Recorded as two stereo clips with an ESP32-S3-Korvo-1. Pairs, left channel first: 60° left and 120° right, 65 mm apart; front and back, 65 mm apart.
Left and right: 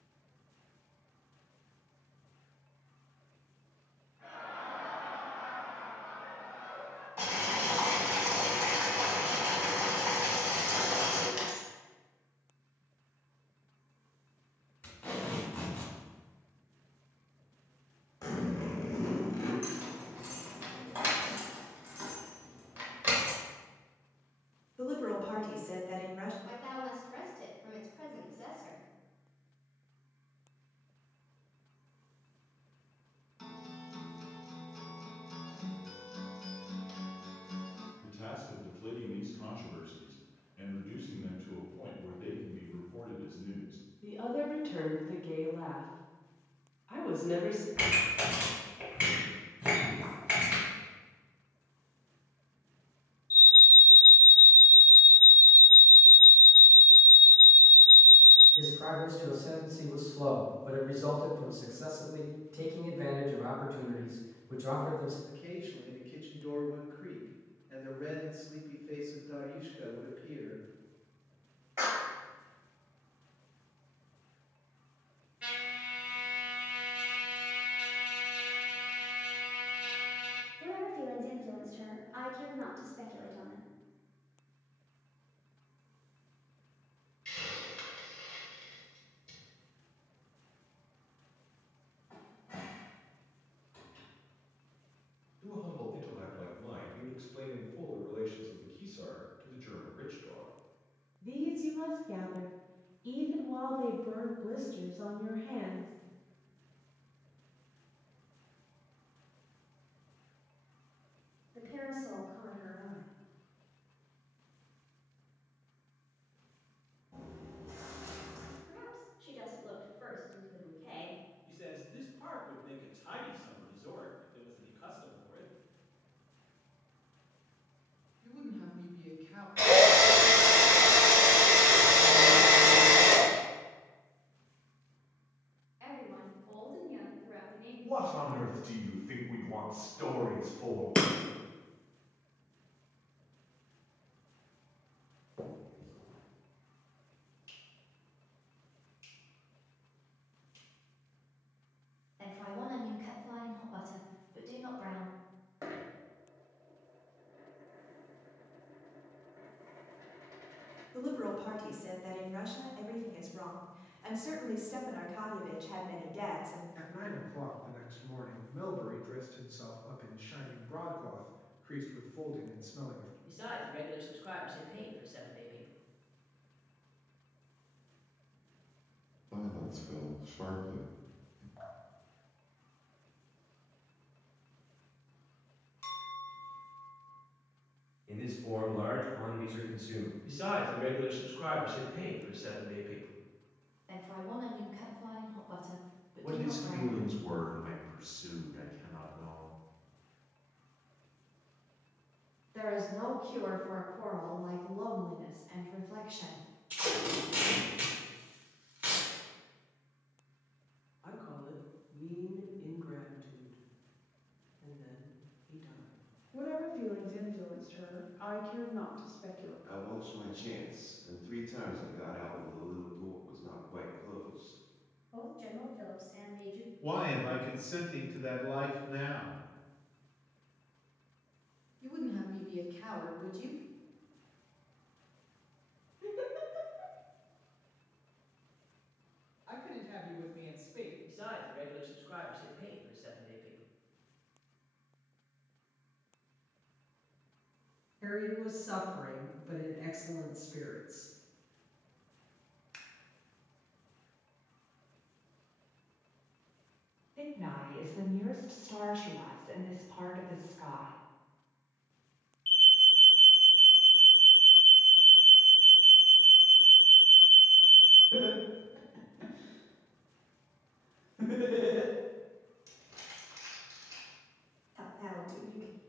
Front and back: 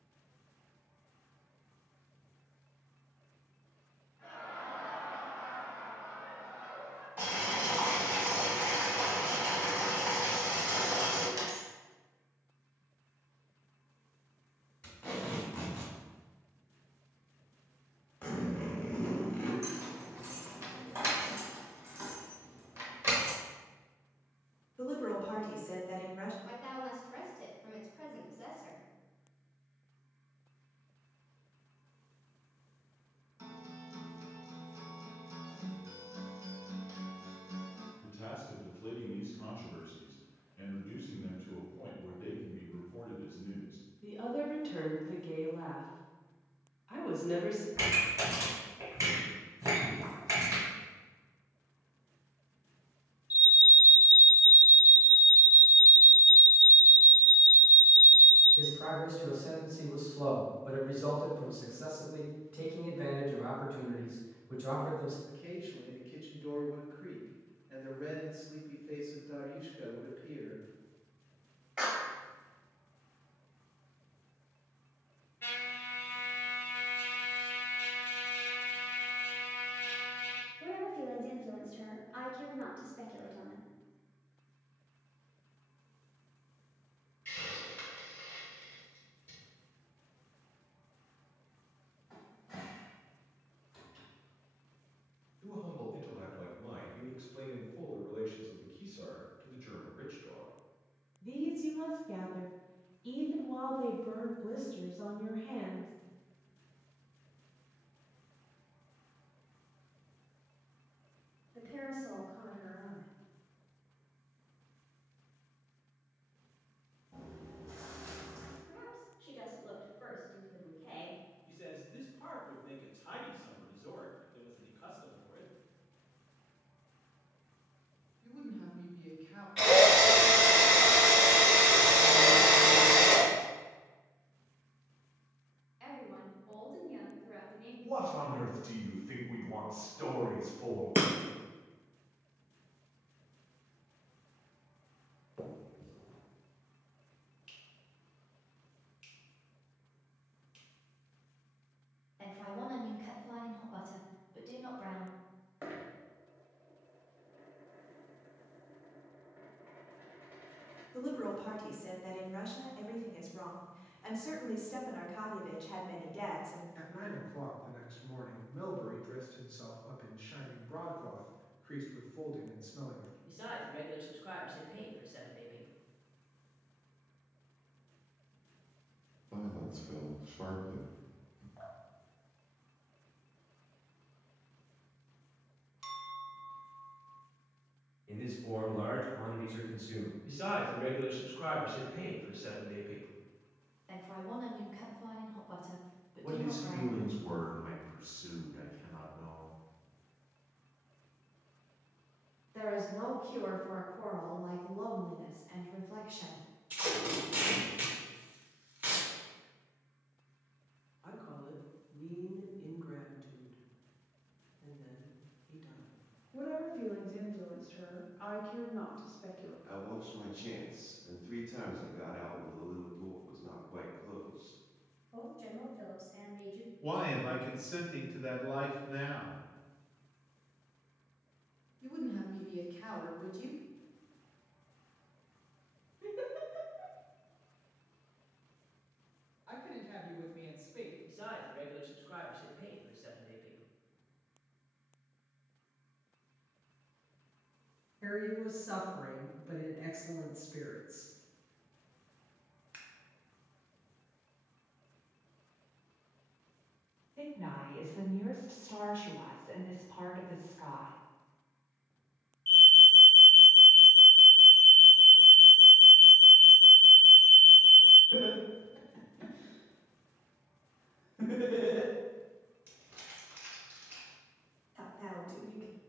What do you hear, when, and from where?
4.2 s laughter: 75° right, 1.5 m; by 7.1 s 120° left, 1.8 m
7.2 s boiling: 140° right, 1.5 m
11.4 s a dropped coin: 170° left, 0.7 m
14.8 s tape being pulled: 45° left, 1.6 m
18.2 s a zipper: 60° left, 0.8 m
19.6 s keys jangling: 160° right, 0.9 m
24.8 s a woman speaking: 30° left, 1.0 m
26.4 s a woman speaking: 115° left, 1.4 m
33.4 s a guitar: 150° left, 0.7 m
38.0 s a man speaking: 20° left, 1.4 m
44.0 s a woman speaking: 95° left, 1.2 m
47.8 s a pop: straight behind, 1.3 m
53.3 s an alarm: 130° right, 1.4 m
58.6 s a man speaking: 130° right, 1.9 m
65.3 s a man speaking: 115° left, 1.2 m
71.8 s a clap: 115° right, 1.9 m
75.4 s a trumpet: 50° right, 0.7 m
80.6 s a woman speaking: 120° right, 1.6 m
87.2 s a hiss: 10° left, 1.2 m
92.1 s a cupboard door: 95° left, 1.2 m
95.4 s a man speaking: 130° left, 1.6 m
101.2 s a woman speaking: 90° right, 1.5 m
111.5 s a woman speaking: 145° right, 1.6 m
117.1 s chewing: 160° right, 2.0 m
118.7 s a woman speaking: 40° right, 1.1 m
121.5 s a man speaking: 30° left, 1.2 m
128.2 s a woman speaking: 150° right, 0.9 m
129.6 s a drill: 105° right, 2.0 m
135.8 s a woman speaking: 105° right, 1.8 m
137.8 s a man speaking: 170° right, 1.8 m
140.9 s breaking glass: 135° left, 0.7 m
145.4 s a finger snap: 100° right, 1.7 m
152.2 s a woman speaking: 115° right, 1.4 m
155.6 s a dropped coin: 125° right, 0.8 m
160.9 s a woman speaking: 60° right, 0.8 m
166.8 s a man speaking: 60° left, 0.8 m
173.3 s a man speaking: 155° right, 0.8 m
179.3 s a man speaking: 175° left, 0.9 m
181.6 s dripping: 15° right, 0.8 m
185.8 s a clink: 95° left, 0.9 m
188.1 s a man speaking: 165° right, 1.6 m
190.2 s a man speaking: 170° right, 1.2 m
193.9 s a woman speaking: 110° right, 1.3 m
196.2 s a man speaking: 170° left, 0.9 m
202.5 s a woman speaking: 160° right, 1.2 m
206.7 s tape being pulled: 150° right, 0.6 m
211.0 s a woman speaking: 85° left, 1.0 m
216.3 s a woman speaking: 60° left, 0.8 m
219.6 s a man speaking: 110° left, 1.1 m
225.1 s a woman speaking: 170° right, 1.9 m
226.8 s a man speaking: 100° left, 1.3 m
231.8 s a woman speaking: 130° right, 0.8 m
236.0 s a giggle: 130° right, 1.1 m
239.5 s a woman speaking: 130° right, 1.2 m
241.0 s a man speaking: 145° right, 0.9 m
248.0 s a woman speaking: 155° left, 1.7 m
252.7 s scissors: 135° left, 0.6 m
257.2 s a woman speaking: 175° right, 1.2 m
262.5 s an alarm: 5° left, 0.6 m
268.1 s laughter: 120° right, 1.5 m
272.7 s crumpling: 125° right, 1.4 m
274.8 s a woman speaking: 125° right, 1.8 m